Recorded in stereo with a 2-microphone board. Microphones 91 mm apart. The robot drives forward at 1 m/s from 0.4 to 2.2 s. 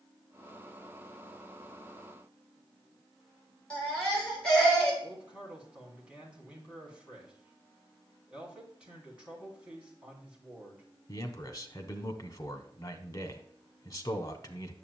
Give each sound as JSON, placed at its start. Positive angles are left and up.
{"t": 3.7, "sound": "a baby crying", "side_deg": 10, "distance_m": 3.0}
{"t": 5.0, "sound": "a man speaking", "side_deg": -10, "distance_m": 3.0}
{"t": 11.1, "sound": "a man speaking", "side_deg": 35, "distance_m": 1.1}